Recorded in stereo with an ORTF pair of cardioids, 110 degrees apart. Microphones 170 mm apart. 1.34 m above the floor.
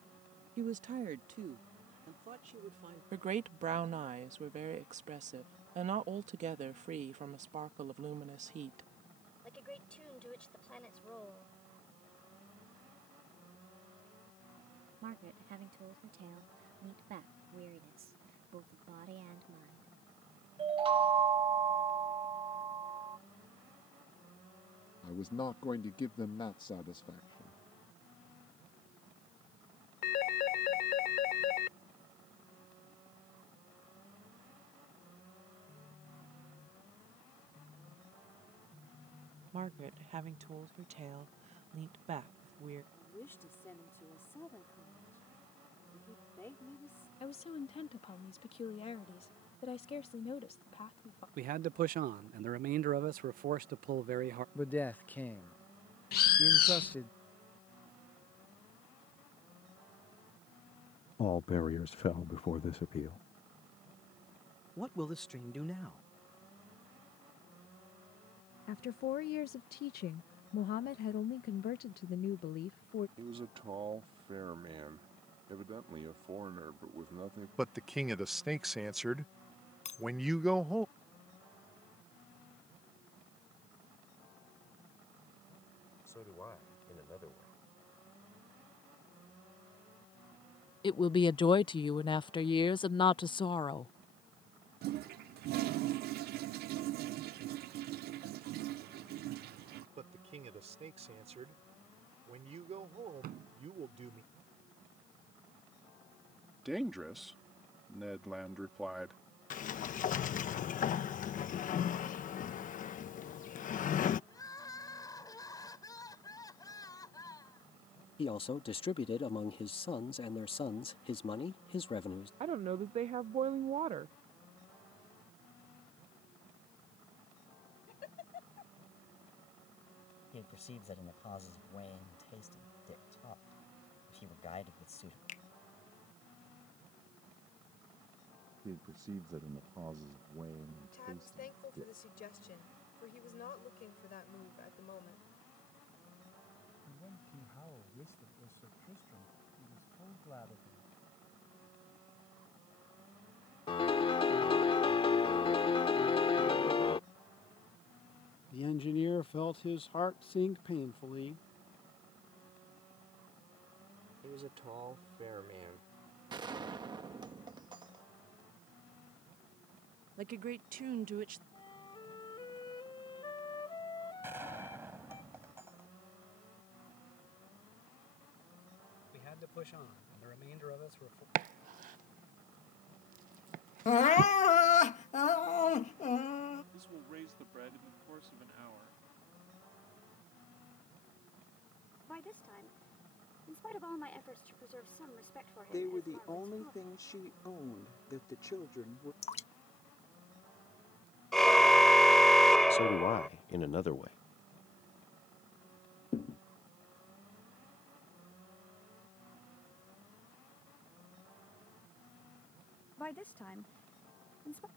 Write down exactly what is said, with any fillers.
He was tired, too, and thought she would find... Her great brown eyes were very expressive, and not altogether free from a sparkle of luminous heat. Like a great tune to which the planets roll. Margaret, having told her tale, leant back with weariness, both of body and mind. I was not going to give them that satisfaction. Margaret, having told her tale, leant back with weird... I wish to send him to a southern college, but he begged me to... I was so intent upon these peculiarities that I scarcely noticed the path we followed. We had to push on, and the remainder of us were forced to pull very hard. But death came. He entrusted... All barriers fell before this appeal. What will the stream do now? After four years of teaching, Muhammad had only converted to the new belief for... He was a tall, fair man, evidently a foreigner, but with nothing... But the king of the snakes answered, when you go home... So do I, in another way. It will be a joy to you in after years, and not a sorrow. The snakes answered, when you go home, you will do me. Dangerous? Ned Land replied. He also distributed among his sons and their sons his money, his revenues. I don't know that they have boiling water. He perceives that in the causes of weighing, tasting, dip, top, if he were guided with suitable. He perceives that in the pauses of weighing and tasting. Tad was thankful dip. for the suggestion, for he was not looking for that move at the moment. And when King Howell wished it was Sir Tristram, he was full glad of him. The engineer felt his heart sink painfully. He was a tall, fair man. Like a great tune to which... We had to push on, and the remainder of us were... This will raise the bread in the course of an hour. By this time, in spite of all my efforts to preserve some respect for him, they were the only thing she owned that the children were... So do I, in another way. By this time, in spite...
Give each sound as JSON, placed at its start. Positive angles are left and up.
{"t": 0.6, "sound": "a woman speaking", "azimuth_deg": -45}
{"t": 3.1, "sound": "a woman speaking", "azimuth_deg": -45}
{"t": 9.4, "sound": "a woman speaking", "azimuth_deg": 5}
{"t": 15.0, "sound": "a woman speaking", "azimuth_deg": -60}
{"t": 20.6, "sound": "a chime", "azimuth_deg": -35}
{"t": 25.0, "sound": "a man speaking", "azimuth_deg": 25}
{"t": 30.0, "sound": "a phone ringing", "azimuth_deg": 65}
{"t": 35.5, "sound": "a phone buzzing", "azimuth_deg": 25}
{"t": 39.5, "sound": "a woman speaking", "azimuth_deg": -40}
{"t": 42.9, "sound": "a woman speaking", "azimuth_deg": 15}
{"t": 47.2, "sound": "a woman speaking", "azimuth_deg": 35}
{"t": 51.4, "sound": "a man speaking", "azimuth_deg": -55}
{"t": 54.5, "sound": "a man speaking", "azimuth_deg": 10}
{"t": 56.1, "sound": "a bird", "azimuth_deg": 65}
{"t": 61.2, "sound": "a man speaking", "azimuth_deg": 35}
{"t": 64.8, "sound": "a man speaking", "azimuth_deg": 0}
{"t": 68.7, "sound": "a woman speaking", "azimuth_deg": 65}
{"t": 73.2, "sound": "a man speaking", "azimuth_deg": -30}
{"t": 77.6, "sound": "a man speaking", "azimuth_deg": 0}
{"t": 79.8, "sound": "breaking glass", "azimuth_deg": 40}
{"t": 86.1, "sound": "a man speaking", "azimuth_deg": 15}
{"t": 90.8, "sound": "a woman speaking", "azimuth_deg": 30}
{"t": 94.8, "sound": "a toilet flushing", "azimuth_deg": -70}
{"t": 100.0, "sound": "a man speaking", "azimuth_deg": -40}
{"t": 103.2, "sound": "a thud", "azimuth_deg": -60}
{"t": 106.7, "sound": "a man speaking", "azimuth_deg": 0}
{"t": 109.5, "sound": "a sliding door", "azimuth_deg": 50}
{"t": 114.3, "sound": "crying", "azimuth_deg": 20}
{"t": 118.2, "sound": "a man speaking", "azimuth_deg": 30}
{"t": 122.4, "sound": "a woman speaking", "azimuth_deg": -40}
{"t": 127.9, "sound": "a giggle", "azimuth_deg": 55}
{"t": 130.3, "sound": "a man speaking", "azimuth_deg": 40}
{"t": 135.3, "sound": "a finger snap", "azimuth_deg": 45}
{"t": 138.6, "sound": "a man speaking", "azimuth_deg": -20}
{"t": 140.9, "sound": "a woman speaking", "azimuth_deg": 55}
{"t": 146.9, "sound": "a man speaking", "azimuth_deg": 15}
{"t": 153.7, "sound": "a piano", "azimuth_deg": 35}
{"t": 158.5, "sound": "a man speaking", "azimuth_deg": 30}
{"t": 164.2, "sound": "a man speaking", "azimuth_deg": -35}
{"t": 166.3, "sound": "a gunshot", "azimuth_deg": -25}
{"t": 170.2, "sound": "a woman speaking", "azimuth_deg": -55}
{"t": 171.5, "sound": "a flute", "azimuth_deg": 25}
{"t": 174.2, "sound": "a gunshot", "azimuth_deg": -15}
{"t": 179.1, "sound": "a man speaking", "azimuth_deg": 65}
{"t": 181.3, "sound": "chopping", "azimuth_deg": -55}
{"t": 183.8, "sound": "crying", "azimuth_deg": 45}
{"t": 186.7, "sound": "a man speaking", "azimuth_deg": -70}
{"t": 192.1, "sound": "a woman speaking", "azimuth_deg": 10}
{"t": 195.7, "sound": "a woman speaking", "azimuth_deg": 20}
{"t": 199.2, "sound": "dripping", "azimuth_deg": 40}
{"t": 201.3, "sound": "a car horn", "azimuth_deg": 0}
{"t": 202.7, "sound": "a man speaking", "azimuth_deg": 40}
{"t": 206.1, "sound": "a thud", "azimuth_deg": 40}
{"t": 213.0, "sound": "a woman speaking", "azimuth_deg": 10}